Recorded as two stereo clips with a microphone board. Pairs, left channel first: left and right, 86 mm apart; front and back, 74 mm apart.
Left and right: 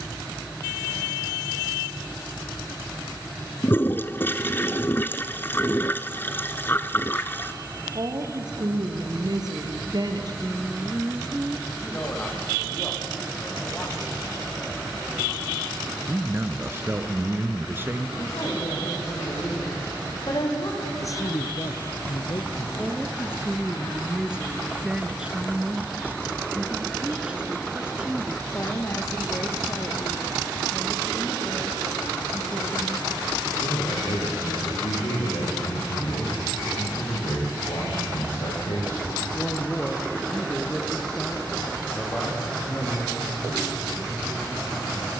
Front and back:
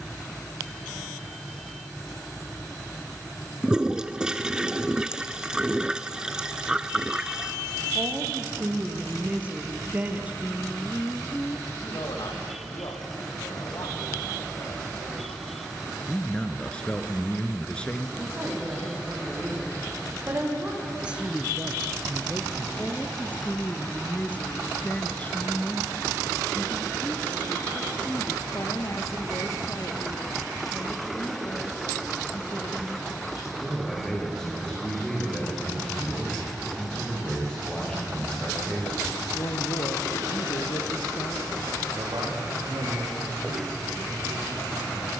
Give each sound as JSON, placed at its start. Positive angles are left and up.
{"t": 3.6, "sound": "a toilet flushing", "azimuth_deg": 115, "distance_m": 1.0}
{"t": 8.0, "sound": "a woman speaking", "azimuth_deg": -115, "distance_m": 3.0}
{"t": 10.4, "sound": "singing", "azimuth_deg": -40, "distance_m": 0.8}
{"t": 11.8, "sound": "a man speaking", "azimuth_deg": 20, "distance_m": 6.5}
{"t": 16.1, "sound": "a man speaking", "azimuth_deg": -60, "distance_m": 1.3}
{"t": 18.2, "sound": "a woman speaking", "azimuth_deg": 120, "distance_m": 10.0}
{"t": 21.0, "sound": "a man speaking", "azimuth_deg": 110, "distance_m": 1.5}
{"t": 22.8, "sound": "a woman speaking", "azimuth_deg": -30, "distance_m": 1.4}
{"t": 28.5, "sound": "a woman speaking", "azimuth_deg": 35, "distance_m": 2.5}
{"t": 33.5, "sound": "a man speaking", "azimuth_deg": 80, "distance_m": 9.5}
{"t": 39.3, "sound": "a woman speaking", "azimuth_deg": 10, "distance_m": 3.0}
{"t": 41.9, "sound": "a man speaking", "azimuth_deg": 155, "distance_m": 8.5}